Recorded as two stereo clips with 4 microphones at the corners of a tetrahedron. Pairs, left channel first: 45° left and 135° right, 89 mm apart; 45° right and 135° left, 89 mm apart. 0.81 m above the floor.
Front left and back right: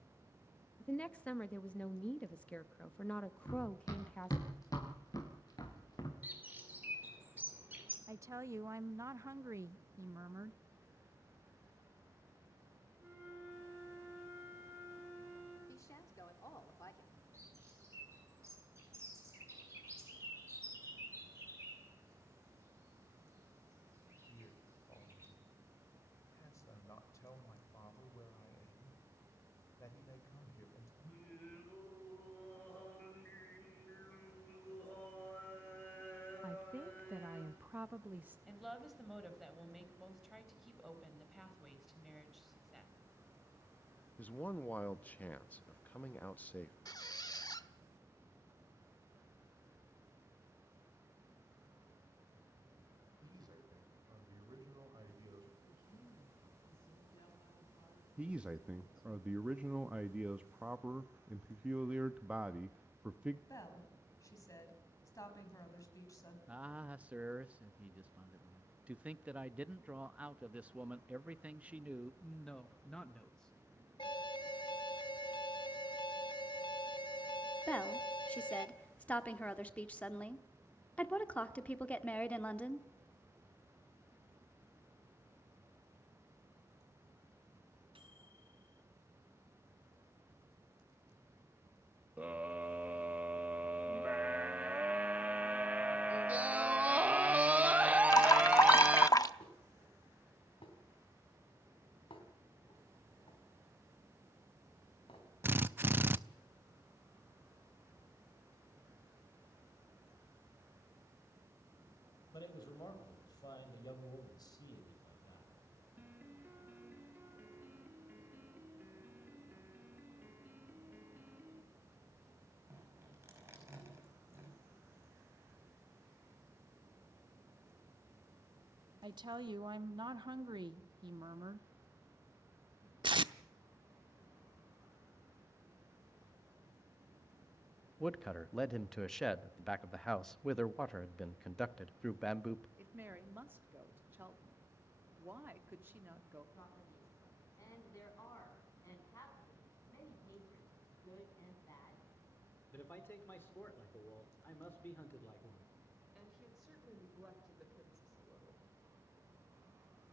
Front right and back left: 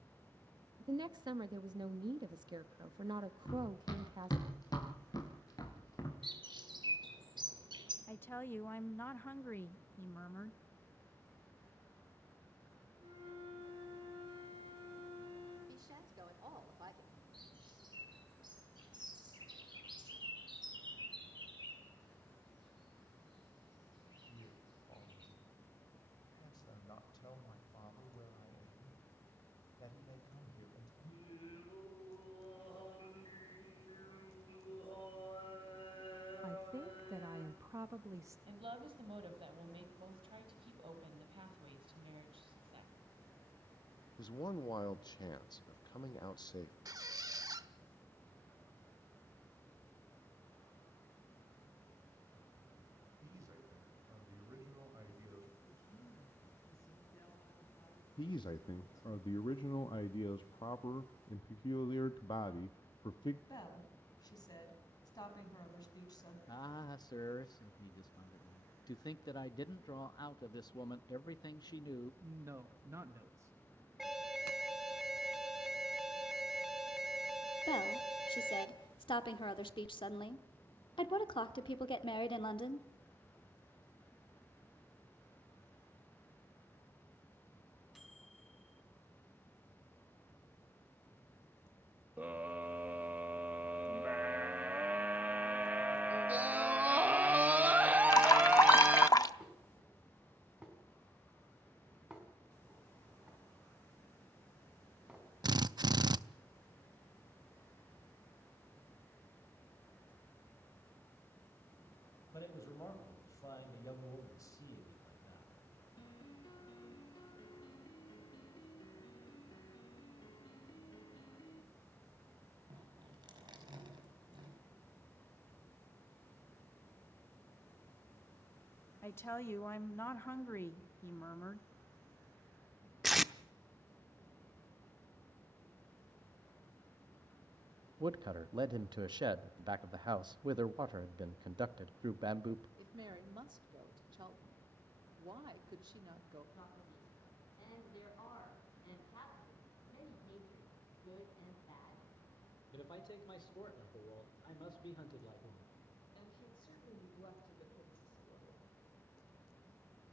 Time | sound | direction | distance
0.8 | a woman speaking | 120° left | 0.7 m
3.5 | running footsteps | 5° right | 7 m
6.2 | a bird | 160° left | 3.5 m
8.1 | a woman speaking | 95° right | 0.5 m
13.0 | a flute | 155° left | 7 m
15.7 | a woman speaking | 100° left | 2 m
17.3 | a bird | 170° left | 7.5 m
24.3 | a man speaking | 5° right | 3 m
31.0 | singing | 20° right | 7.5 m
36.4 | a woman speaking | 165° left | 0.7 m
38.5 | a woman speaking | 140° left | 4 m
44.2 | a man speaking | 25° right | 0.7 m
46.9 | a squeak | 90° left | 1.1 m
53.2 | a man speaking | 175° right | 4.5 m
55.6 | a woman speaking | 5° left | 9 m
58.2 | a man speaking | 60° right | 0.7 m
63.5 | a woman speaking | 5° right | 5 m
66.5 | a man speaking | 60° right | 0.8 m
72.2 | a man speaking | 125° left | 0.8 m
74.0 | an alarm | 50° left | 1.7 m
77.7 | a woman speaking | 25° right | 1.6 m
88.0 | a microwave | 135° right | 5.5 m
92.2 | a scream | 175° left | 0.8 m
98.1 | dripping | straight ahead | 0.9 m
99.4 | dishes clattering | 55° left | 4 m
105.4 | a drill | 165° left | 0.5 m
112.3 | a man speaking | 5° left | 3.5 m
116.0 | a piano | 70° right | 2.5 m
122.7 | dripping | 165° left | 6 m
129.0 | a woman speaking | 105° right | 1.2 m
133.0 | tape being pulled | 135° right | 0.6 m
138.0 | a man speaking | 130° left | 0.6 m
142.8 | a woman speaking | 160° left | 1.6 m
146.6 | a man speaking | 5° right | 8 m
152.7 | a man speaking | 20° right | 2.5 m
156.2 | a woman speaking | 50° right | 4 m